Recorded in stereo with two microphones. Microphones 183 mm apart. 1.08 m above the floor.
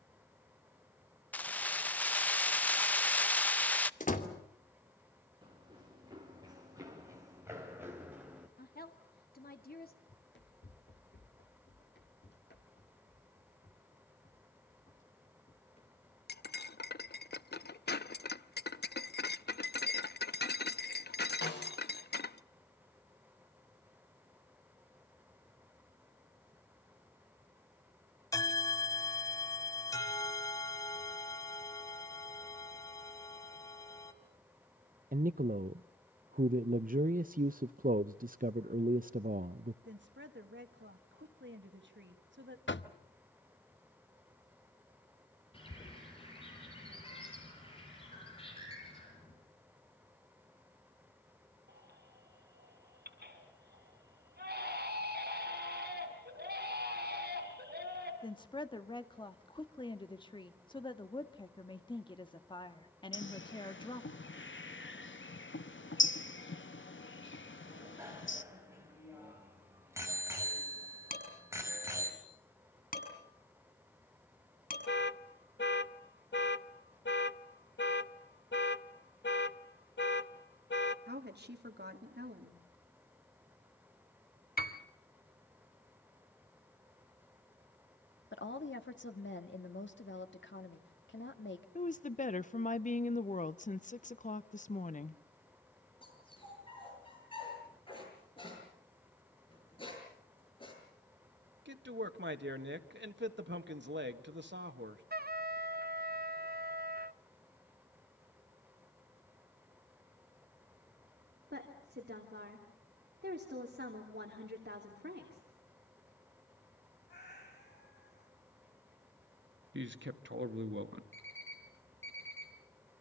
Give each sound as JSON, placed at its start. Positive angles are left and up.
{"t": 1.3, "sound": "keys jangling", "side_deg": 10, "distance_m": 0.5}
{"t": 4.0, "sound": "a door slam", "side_deg": 45, "distance_m": 2.5}
{"t": 5.4, "sound": "running footsteps", "side_deg": -25, "distance_m": 5.0}
{"t": 8.6, "sound": "a woman speaking", "side_deg": 55, "distance_m": 1.6}
{"t": 10.1, "sound": "running footsteps", "side_deg": 75, "distance_m": 3.5}
{"t": 16.3, "sound": "cutlery clinking", "side_deg": 60, "distance_m": 0.6}
{"t": 21.4, "sound": "a snare drum", "side_deg": 65, "distance_m": 3.5}
{"t": 28.3, "sound": "a bell", "side_deg": 15, "distance_m": 1.8}
{"t": 35.1, "sound": "a man speaking", "side_deg": -45, "distance_m": 0.5}
{"t": 39.9, "sound": "a woman speaking", "side_deg": -70, "distance_m": 1.9}
{"t": 42.7, "sound": "knocking", "side_deg": 75, "distance_m": 1.0}
{"t": 45.5, "sound": "a bird", "side_deg": 30, "distance_m": 10.0}
{"t": 51.7, "sound": "a baby crying", "side_deg": -55, "distance_m": 5.5}
{"t": 58.2, "sound": "a woman speaking", "side_deg": 25, "distance_m": 1.6}
{"t": 63.1, "sound": "a bird", "side_deg": 85, "distance_m": 1.0}
{"t": 67.7, "sound": "a bicycle bell", "side_deg": -15, "distance_m": 5.0}
{"t": 71.1, "sound": "dishes clattering", "side_deg": 50, "distance_m": 6.5}
{"t": 74.9, "sound": "an alarm", "side_deg": 70, "distance_m": 0.8}
{"t": 81.1, "sound": "a woman speaking", "side_deg": -60, "distance_m": 3.0}
{"t": 84.6, "sound": "a piano", "side_deg": 50, "distance_m": 1.3}
{"t": 88.3, "sound": "a woman speaking", "side_deg": 75, "distance_m": 1.8}
{"t": 91.8, "sound": "a woman speaking", "side_deg": 40, "distance_m": 0.9}
{"t": 96.0, "sound": "a dog barking", "side_deg": 25, "distance_m": 8.5}
{"t": 101.7, "sound": "a man speaking", "side_deg": -70, "distance_m": 1.6}
{"t": 105.1, "sound": "a trumpet", "side_deg": -55, "distance_m": 0.6}
{"t": 111.5, "sound": "a woman speaking", "side_deg": -65, "distance_m": 3.0}
{"t": 117.1, "sound": "a cat meowing", "side_deg": 60, "distance_m": 7.0}
{"t": 119.7, "sound": "a man speaking", "side_deg": -75, "distance_m": 1.6}
{"t": 121.1, "sound": "an alarm clock", "side_deg": 10, "distance_m": 5.0}